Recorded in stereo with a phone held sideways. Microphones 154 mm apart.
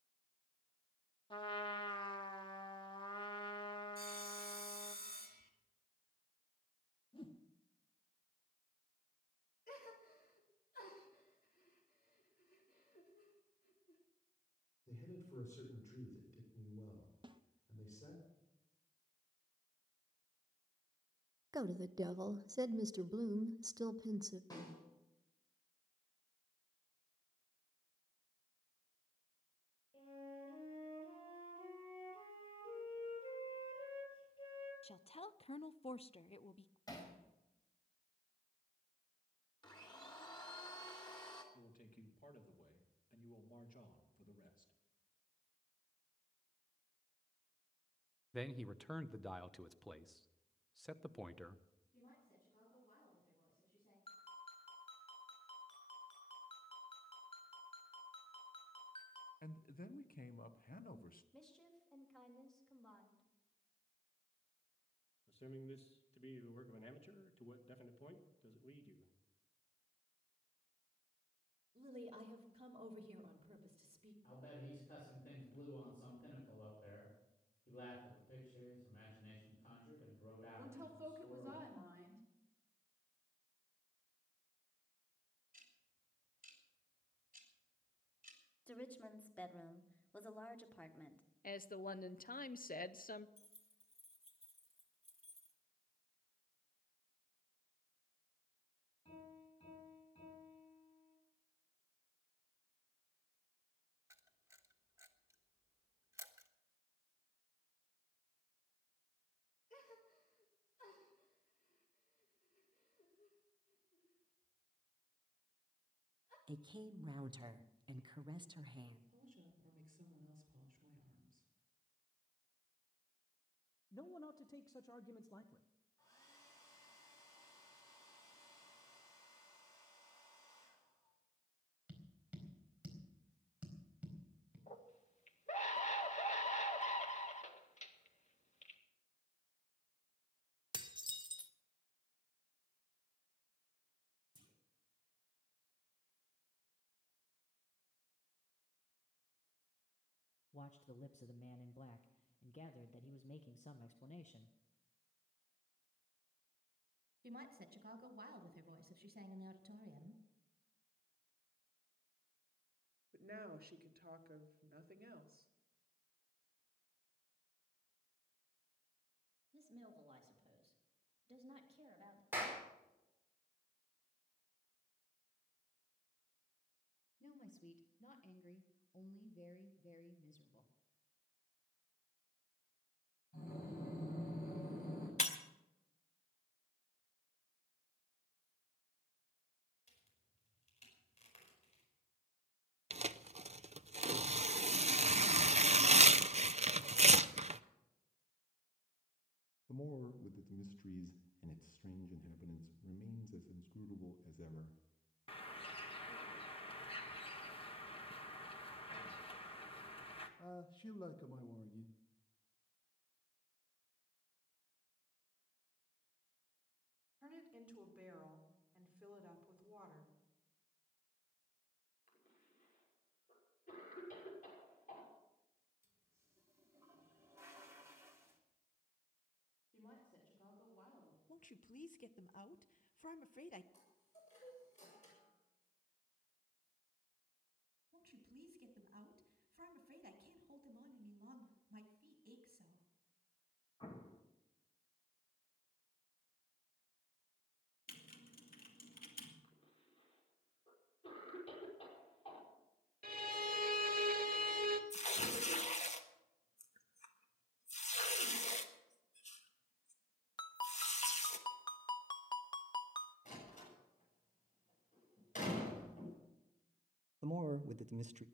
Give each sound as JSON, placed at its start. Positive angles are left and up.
{"t": 1.3, "sound": "a trumpet", "side_deg": 30, "distance_m": 1.3}
{"t": 4.0, "sound": "sawing", "side_deg": -75, "distance_m": 2.5}
{"t": 7.1, "sound": "a whoosh", "side_deg": 35, "distance_m": 1.2}
{"t": 9.7, "sound": "a gasp", "side_deg": 80, "distance_m": 3.5}
{"t": 14.9, "sound": "a man speaking", "side_deg": 50, "distance_m": 6.5}
{"t": 17.2, "sound": "a snare drum", "side_deg": -30, "distance_m": 0.8}
{"t": 21.5, "sound": "a woman speaking", "side_deg": -25, "distance_m": 0.6}
{"t": 24.5, "sound": "a snare drum", "side_deg": 25, "distance_m": 8.5}
{"t": 29.9, "sound": "a flute", "side_deg": 35, "distance_m": 6.0}
{"t": 34.8, "sound": "a woman speaking", "side_deg": 40, "distance_m": 0.5}
{"t": 36.9, "sound": "hammering", "side_deg": 25, "distance_m": 4.5}
{"t": 39.6, "sound": "a blender", "side_deg": 30, "distance_m": 2.5}
{"t": 41.5, "sound": "a man speaking", "side_deg": 60, "distance_m": 2.5}
{"t": 48.3, "sound": "a man speaking", "side_deg": 0, "distance_m": 0.9}
{"t": 51.9, "sound": "a woman speaking", "side_deg": 65, "distance_m": 9.5}
{"t": 54.1, "sound": "a ringtone", "side_deg": 40, "distance_m": 7.0}
{"t": 59.4, "sound": "a man speaking", "side_deg": 70, "distance_m": 1.0}
{"t": 61.3, "sound": "a woman speaking", "side_deg": 5, "distance_m": 3.5}
{"t": 65.3, "sound": "a man speaking", "side_deg": 40, "distance_m": 1.6}
{"t": 71.8, "sound": "a woman speaking", "side_deg": -40, "distance_m": 3.5}
{"t": 74.2, "sound": "a man speaking", "side_deg": 60, "distance_m": 6.5}
{"t": 80.6, "sound": "a woman speaking", "side_deg": -20, "distance_m": 4.5}
{"t": 85.5, "sound": "ticking", "side_deg": -60, "distance_m": 3.5}
{"t": 88.7, "sound": "a woman speaking", "side_deg": 10, "distance_m": 1.5}
{"t": 91.4, "sound": "a woman speaking", "side_deg": 65, "distance_m": 0.7}
{"t": 93.4, "sound": "keys jangling", "side_deg": -40, "distance_m": 2.0}
{"t": 99.0, "sound": "a piano", "side_deg": 45, "distance_m": 8.5}
{"t": 104.1, "sound": "a camera shutter", "side_deg": -15, "distance_m": 1.3}
{"t": 109.7, "sound": "a gasp", "side_deg": 60, "distance_m": 4.0}
{"t": 116.5, "sound": "a woman speaking", "side_deg": -30, "distance_m": 1.1}
{"t": 119.1, "sound": "a woman speaking", "side_deg": -65, "distance_m": 5.0}
{"t": 123.9, "sound": "a man speaking", "side_deg": 25, "distance_m": 0.7}
{"t": 126.0, "sound": "a hair dryer", "side_deg": 25, "distance_m": 4.5}
{"t": 131.9, "sound": "tapping", "side_deg": -10, "distance_m": 4.0}
{"t": 134.7, "sound": "a scream", "side_deg": 50, "distance_m": 1.9}
{"t": 140.7, "sound": "dishes clattering", "side_deg": -30, "distance_m": 0.8}
{"t": 144.3, "sound": "a clunk", "side_deg": -30, "distance_m": 2.5}
{"t": 150.5, "sound": "a man speaking", "side_deg": 50, "distance_m": 0.9}
{"t": 157.2, "sound": "a woman speaking", "side_deg": -85, "distance_m": 2.0}
{"t": 163.1, "sound": "a woman speaking", "side_deg": -85, "distance_m": 1.4}
{"t": 169.5, "sound": "a woman speaking", "side_deg": -40, "distance_m": 3.0}
{"t": 172.3, "sound": "a clap", "side_deg": -15, "distance_m": 5.0}
{"t": 177.2, "sound": "a woman speaking", "side_deg": 55, "distance_m": 1.6}
{"t": 183.3, "sound": "breathing", "side_deg": 75, "distance_m": 8.5}
{"t": 185.2, "sound": "breaking glass", "side_deg": 50, "distance_m": 1.7}
{"t": 189.9, "sound": "a crack", "side_deg": 45, "distance_m": 5.0}
{"t": 192.9, "sound": "tearing paper", "side_deg": -45, "distance_m": 0.5}
{"t": 199.7, "sound": "a man speaking", "side_deg": 60, "distance_m": 1.0}
{"t": 205.3, "sound": "a bird", "side_deg": 35, "distance_m": 1.4}
{"t": 210.4, "sound": "a man speaking", "side_deg": 30, "distance_m": 1.1}
{"t": 217.2, "sound": "a woman speaking", "side_deg": -10, "distance_m": 4.0}
{"t": 222.1, "sound": "a cough", "side_deg": 60, "distance_m": 6.0}
{"t": 225.8, "sound": "a toilet flushing", "side_deg": -15, "distance_m": 2.0}
{"t": 229.7, "sound": "a woman speaking", "side_deg": 55, "distance_m": 4.5}
{"t": 231.3, "sound": "a woman speaking", "side_deg": 55, "distance_m": 0.8}
{"t": 233.7, "sound": "a chime", "side_deg": 50, "distance_m": 7.5}
{"t": 237.9, "sound": "a woman speaking", "side_deg": -70, "distance_m": 3.0}
{"t": 243.8, "sound": "an explosion", "side_deg": 35, "distance_m": 1.6}
{"t": 247.9, "sound": "typing on a keyboard", "side_deg": 70, "distance_m": 2.5}
{"t": 249.4, "sound": "a cough", "side_deg": 40, "distance_m": 5.0}
{"t": 253.0, "sound": "a violin", "side_deg": -70, "distance_m": 1.7}
{"t": 254.9, "sound": "tearing paper", "side_deg": 50, "distance_m": 1.3}
{"t": 260.4, "sound": "a ringtone", "side_deg": 30, "distance_m": 0.8}
{"t": 263.2, "sound": "a door slam", "side_deg": 55, "distance_m": 8.0}
{"t": 267.2, "sound": "a man speaking", "side_deg": -50, "distance_m": 0.6}